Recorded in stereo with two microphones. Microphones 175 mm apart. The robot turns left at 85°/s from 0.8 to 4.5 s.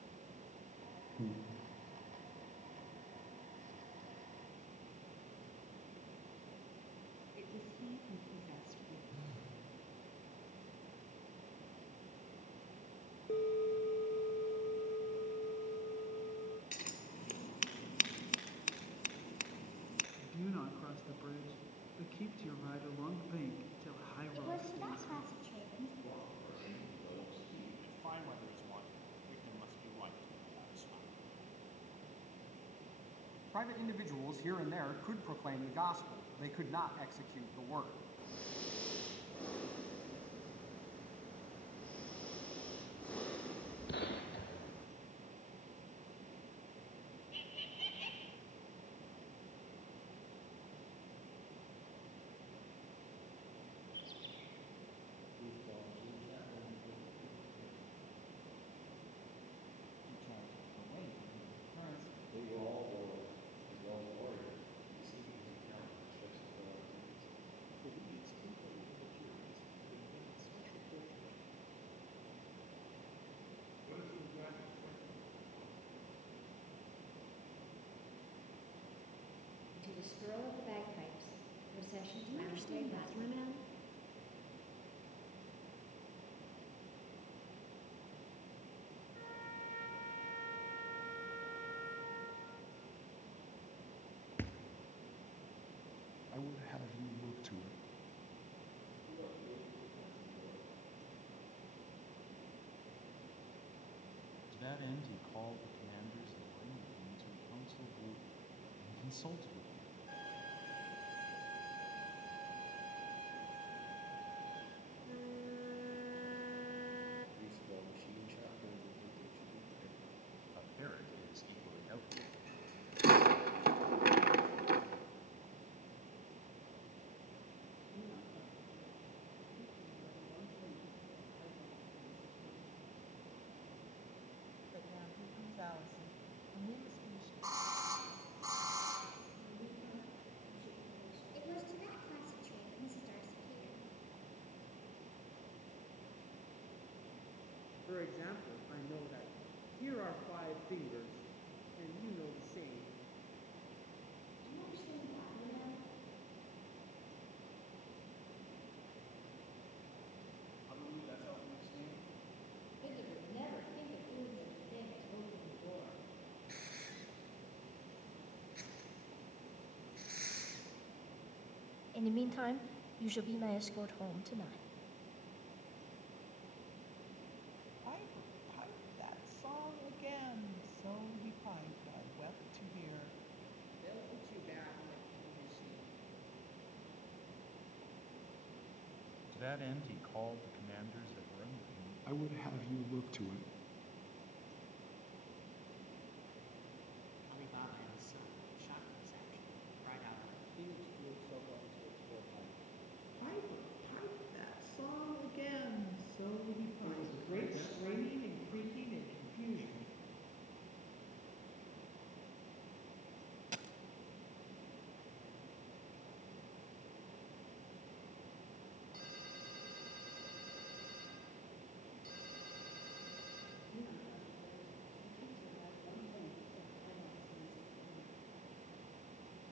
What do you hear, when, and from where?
1.2 s breathing: 25° right (ahead or behind), 3.5 m; by 1.4 s 45° right (ahead or behind), 3.5 m
7.4 s a woman speaking: 55° right (ahead or behind), 2.5 m
9.1 s a phone buzzing: 30° right (ahead or behind), 3.5 m
13.3 s a bell: 70° left (ahead or behind), 0.8 m
16.7 s scissors: 45° left (ahead or behind), 1.2 m
20.2 s a woman speaking: 5° left (ahead or behind), 2.5 m
24.3 s a woman speaking: 5° left (ahead or behind), 2 m
26.0 s a man speaking: 75° left (ahead or behind), 7.5 m
27.8 s a man speaking: 40° right (ahead or behind), 2.0 m
33.5 s a man speaking: 20° right (ahead or behind), 1.7 m
38.2 s breathing: 10° left (ahead or behind), 2.5 m
43.9 s a gunshot: 85° left, 2 m
47.3 s laughter: 40° left (ahead or behind), 1.4 m
53.9 s a bird: 20° left (ahead or behind), 3 m
55.4 s a man speaking: 40° right (ahead or behind), 5 m
60.1 s a man speaking: 40° left (ahead or behind), 1.9 m
62.2 s a man speaking: 55° right (ahead or behind), 8.5 m
67.8 s a man speaking: 60° right (ahead or behind), 4.5 m
73.9 s a man speaking: 75° right (ahead or behind), 6 m
79.8 s a woman speaking: 10° right (ahead or behind), 5.5 m
82.3 s a woman speaking: 50° right (ahead or behind), 2 m
89.1 s a trumpet: 55° right (ahead or behind), 3.5 m
94.4 s a thud: 10° left (ahead or behind), 1.0 m
96.3 s a man speaking: 5° right (ahead or behind), 1.3 m
99.1 s a man speaking: 70° right (ahead or behind), 6 m
104.5 s a man speaking: 25° left (ahead or behind), 1.3 m
110.1 s a violin: 25° right (ahead or behind), 8.5 m
115.0 s a flute: 55° right (ahead or behind), 0.7 m
117.4 s a man speaking: 55° right (ahead or behind), 4 m
120.5 s a man speaking: 25° right (ahead or behind), 1.3 m
122.1 s a dropped coin: 65° right (ahead or behind), 0.6 m
127.7 s a woman speaking: 25° right (ahead or behind), 5.5 m
134.7 s a woman speaking: 25° right (ahead or behind), 1.2 m
137.4 s a doorbell: 20° right (ahead or behind), 2.5 m
139.4 s a woman speaking: 80° right, 7.5 m
141.3 s a woman speaking: 55° left (ahead or behind), 5 m
147.9 s a man speaking: 20° left (ahead or behind), 3.5 m
154.4 s a woman speaking: 65° left (ahead or behind), 9.5 m
160.7 s a man speaking: 20° left (ahead or behind), 8 m
162.7 s a woman speaking: 50° left (ahead or behind), 7.5 m
166.5 s a hiss: 65° right (ahead or behind), 4 m
171.9 s a woman speaking: centre (ahead or behind), 0.9 m
177.8 s a woman speaking: 40° right (ahead or behind), 1.2 m
183.8 s a woman speaking: 70° right (ahead or behind), 4.5 m
189.3 s a man speaking: 10° right (ahead or behind), 1.0 m
192.1 s a man speaking: 5° left (ahead or behind), 1.7 m
197.3 s a man speaking: 55° right (ahead or behind), 1.8 m
200.4 s a man speaking: 35° right (ahead or behind), 6 m
203.2 s a woman speaking: 50° left (ahead or behind), 3.5 m
206.8 s a woman speaking: 45° left (ahead or behind), 5.5 m
213.5 s a dropped coin: 45° right (ahead or behind), 0.7 m
218.9 s a ringtone: 55° right (ahead or behind), 4.5 m
223.6 s a woman speaking: 55° left (ahead or behind), 8.5 m